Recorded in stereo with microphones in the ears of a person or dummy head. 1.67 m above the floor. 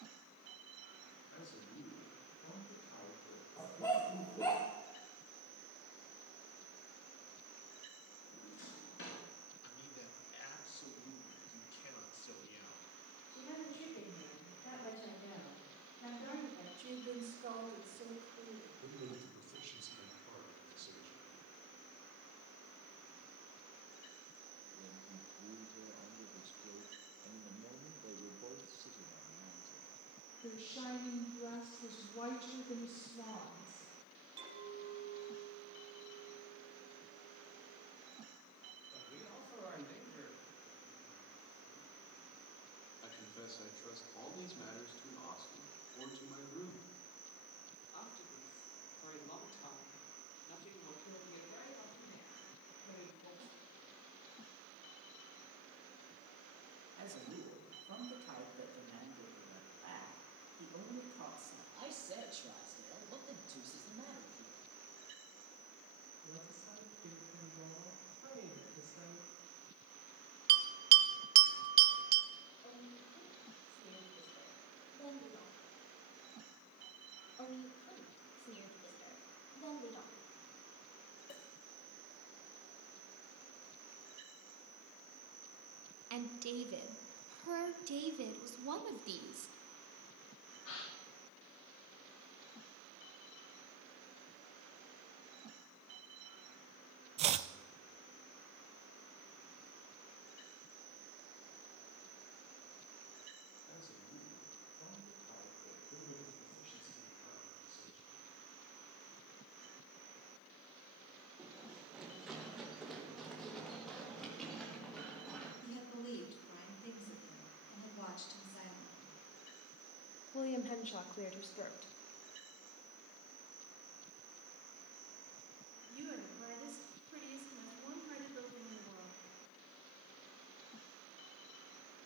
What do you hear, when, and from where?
1.3 s a man speaking: 65° left (ahead or behind), 7 m
3.6 s a dog barking: 15° left (ahead or behind), 4.5 m
8.2 s a drawer: 60° left (ahead or behind), 5 m
9.6 s a man speaking: 55° left (ahead or behind), 2 m
13.3 s a woman speaking: 65° left (ahead or behind), 5 m
16.8 s a woman speaking: 50° right (ahead or behind), 4.5 m
18.8 s a man speaking: 60° right (ahead or behind), 5.5 m
24.7 s a man speaking: 45° right (ahead or behind), 1.1 m
30.4 s a woman speaking: 25° left (ahead or behind), 2.5 m
34.4 s a clink: 25° right (ahead or behind), 8 m
38.9 s a man speaking: 10° left (ahead or behind), 6.5 m
43.0 s a man speaking: 20° left (ahead or behind), 3.5 m
47.9 s a woman speaking: 35° left (ahead or behind), 4.5 m
51.0 s a woman speaking: 70° left (ahead or behind), 7 m
53.4 s a snare drum: 45° right (ahead or behind), 4 m
57.0 s a man speaking: 75° right (ahead or behind), 3.5 m
61.7 s a man speaking: 35° right (ahead or behind), 2 m
66.2 s a woman speaking: 80° right, 5 m
70.5 s a bell: 55° right (ahead or behind), 1.8 m
72.6 s a woman speaking: 25° left (ahead or behind), 8.5 m
77.4 s a woman speaking: 30° left (ahead or behind), 2.5 m
81.3 s a clink: 35° left (ahead or behind), 2.5 m
86.1 s a woman speaking: 85° right, 1.1 m
90.7 s a gasp: 70° left (ahead or behind), 2.5 m
97.2 s chopping: 30° right (ahead or behind), 0.5 m
103.7 s a man speaking: 50° left (ahead or behind), 7.5 m
105.9 s a man speaking: 70° left (ahead or behind), 2.5 m
111.4 s running footsteps: 10° right (ahead or behind), 3.5 m; by 115.5 s 5° left (ahead or behind), 7 m
115.6 s a woman speaking: 60° left (ahead or behind), 3.5 m
120.3 s a woman speaking: 40° left (ahead or behind), 0.8 m
125.9 s a woman speaking: 55° right (ahead or behind), 4.5 m